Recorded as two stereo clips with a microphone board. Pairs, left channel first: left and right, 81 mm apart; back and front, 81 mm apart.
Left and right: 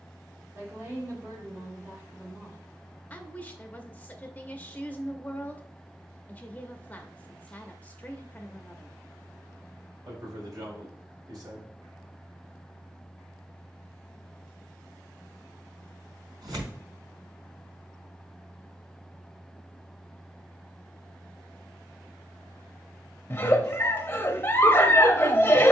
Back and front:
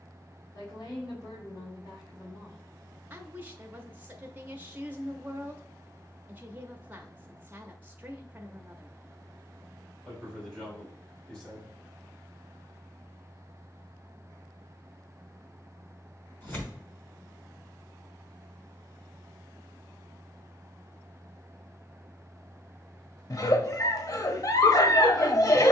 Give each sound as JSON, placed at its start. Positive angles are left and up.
{"t": 0.5, "sound": "a woman speaking", "azimuth_deg": -150, "distance_m": 1.7}
{"t": 3.1, "sound": "a woman speaking", "azimuth_deg": 40, "distance_m": 0.7}
{"t": 10.1, "sound": "a man speaking", "azimuth_deg": -100, "distance_m": 1.9}
{"t": 16.4, "sound": "tearing paper", "azimuth_deg": -115, "distance_m": 3.0}
{"t": 23.3, "sound": "a giggle", "azimuth_deg": 145, "distance_m": 0.6}